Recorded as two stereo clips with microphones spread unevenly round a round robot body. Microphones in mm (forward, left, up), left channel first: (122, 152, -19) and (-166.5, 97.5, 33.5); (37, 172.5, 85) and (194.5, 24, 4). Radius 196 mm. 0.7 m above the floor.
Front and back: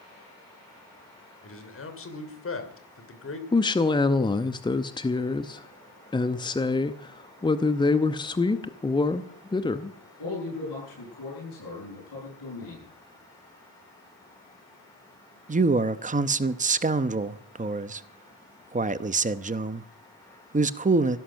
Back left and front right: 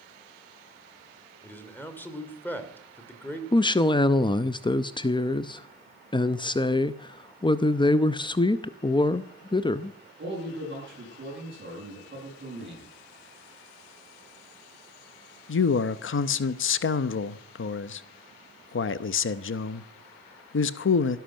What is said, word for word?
It is an absolute fact that the great... Who shall analyze those tears and say whether they were sweet or bitter? All Librivox recordings are in the public domain. You are a consummate scoundrel, Torres, quietly said Joan, whose coolness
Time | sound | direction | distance
1.4 | a man speaking | 50° left | 3 m
3.5 | a woman speaking | 45° left | 0.7 m
10.2 | a man speaking | 5° right | 8.5 m
15.5 | a man speaking | 130° left | 0.8 m